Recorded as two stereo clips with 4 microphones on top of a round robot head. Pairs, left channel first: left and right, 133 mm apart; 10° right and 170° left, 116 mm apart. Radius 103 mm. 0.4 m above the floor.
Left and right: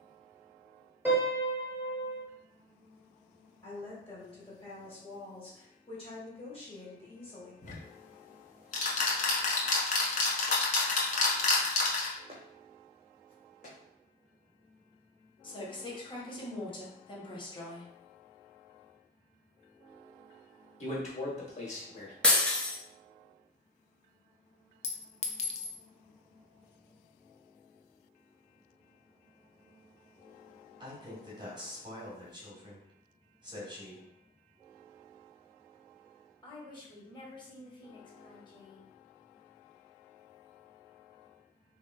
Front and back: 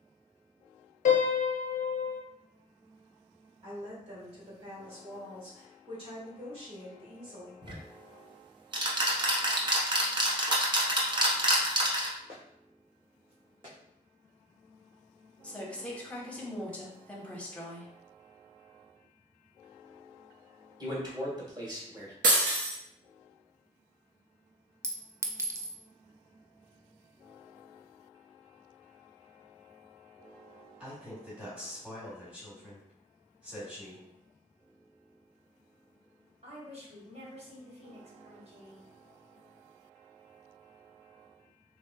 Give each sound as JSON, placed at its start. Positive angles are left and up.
{"t": 1.1, "sound": "a piano", "azimuth_deg": -10, "distance_m": 0.6}
{"t": 3.6, "sound": "a woman speaking", "azimuth_deg": 135, "distance_m": 1.8}
{"t": 7.6, "sound": "ticking", "azimuth_deg": 120, "distance_m": 1.0}
{"t": 12.3, "sound": "footsteps", "azimuth_deg": -135, "distance_m": 0.9}
{"t": 15.4, "sound": "a woman speaking", "azimuth_deg": 65, "distance_m": 1.0}
{"t": 20.8, "sound": "a man speaking", "azimuth_deg": 120, "distance_m": 1.5}
{"t": 22.2, "sound": "breaking glass", "azimuth_deg": 170, "distance_m": 0.6}
{"t": 24.8, "sound": "a clink", "azimuth_deg": 105, "distance_m": 0.5}
{"t": 30.8, "sound": "a man speaking", "azimuth_deg": -120, "distance_m": 1.6}
{"t": 36.4, "sound": "a woman speaking", "azimuth_deg": 145, "distance_m": 1.8}